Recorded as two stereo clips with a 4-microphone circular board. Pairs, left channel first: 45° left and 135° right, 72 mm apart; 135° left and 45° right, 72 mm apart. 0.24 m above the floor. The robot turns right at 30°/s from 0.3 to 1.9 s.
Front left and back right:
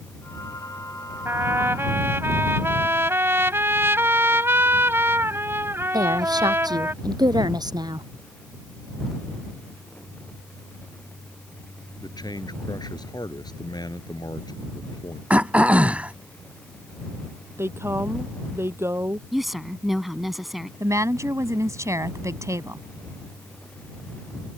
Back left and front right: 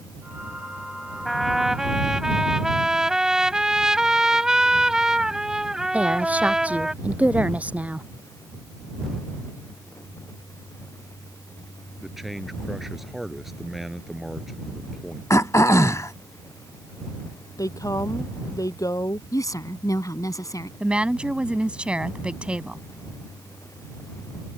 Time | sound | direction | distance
1.2 | a trumpet | 140° right | ?
5.9 | a woman speaking | 115° right | ?
12.0 | a man speaking | 40° left | ?
15.3 | throat clearing | 160° left | ?
17.6 | a woman speaking | 170° left | ?
19.3 | a woman speaking | 135° left | ?
20.8 | a woman speaking | 115° right | ?